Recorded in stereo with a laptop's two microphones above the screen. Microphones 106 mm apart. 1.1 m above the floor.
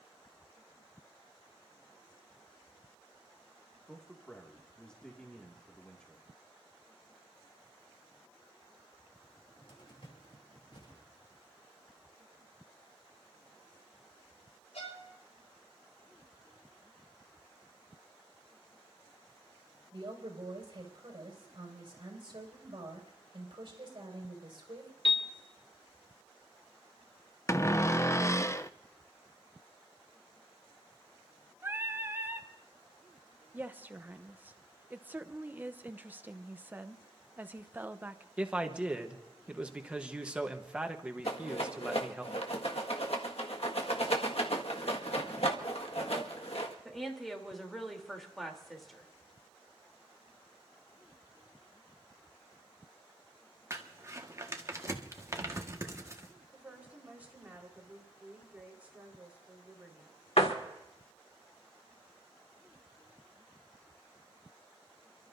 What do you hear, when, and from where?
3.9 s a man speaking: 10° left (ahead or behind), 2 m
9.2 s a cupboard door: 55° left (ahead or behind), 3 m
14.7 s a violin: 80° left, 5.5 m
19.9 s a woman speaking: 45° right (ahead or behind), 6 m
25.1 s a piano: 65° left (ahead or behind), 1.7 m
27.5 s a cupboard door: 30° left (ahead or behind), 0.5 m
31.6 s singing: 20° right (ahead or behind), 0.9 m
33.5 s a woman speaking: 15° right (ahead or behind), 0.7 m
38.4 s a man speaking: 10° right (ahead or behind), 1.0 m
41.2 s a rattle: 75° left (ahead or behind), 1.6 m
46.9 s a woman speaking: centre (ahead or behind), 3 m
53.7 s crumpling: 30° right (ahead or behind), 1.6 m
56.5 s a woman speaking: 15° right (ahead or behind), 4.5 m
60.4 s a door slam: 70° left (ahead or behind), 2 m